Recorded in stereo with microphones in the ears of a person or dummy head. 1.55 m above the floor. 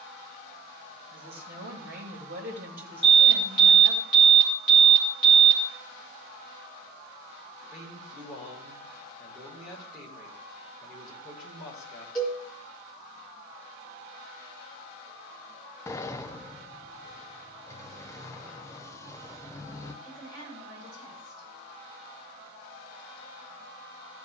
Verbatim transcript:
As the snow and rain had wetted him to the skin, he went up. Rain flew on, and only at daybreak, when he was approaching Moscow, It's an animal I detest.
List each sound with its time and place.
1.1 s a woman speaking: 55° right (ahead or behind), 3 m
3.0 s an alarm: 5° left (ahead or behind), 3.5 m
7.7 s a man speaking: centre (ahead or behind), 4 m
12.2 s a cowbell: 5° left (ahead or behind), 3.5 m
15.9 s a sliding door: 15° left (ahead or behind), 0.7 m
20.0 s a woman speaking: 5° right (ahead or behind), 6.5 m